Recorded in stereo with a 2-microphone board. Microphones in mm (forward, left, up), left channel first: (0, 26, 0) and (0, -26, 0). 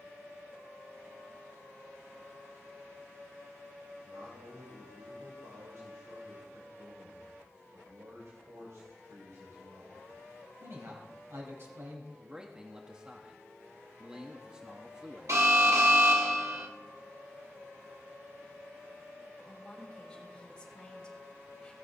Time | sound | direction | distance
4.0 | a man speaking | 65° right (ahead or behind) | 3 m
10.6 | a man speaking | 50° right (ahead or behind) | 4 m
12.2 | a man speaking | 15° right (ahead or behind) | 1.2 m
15.3 | an alarm | 65° right (ahead or behind) | 1.8 m
19.4 | a woman speaking | 15° left (ahead or behind) | 3.5 m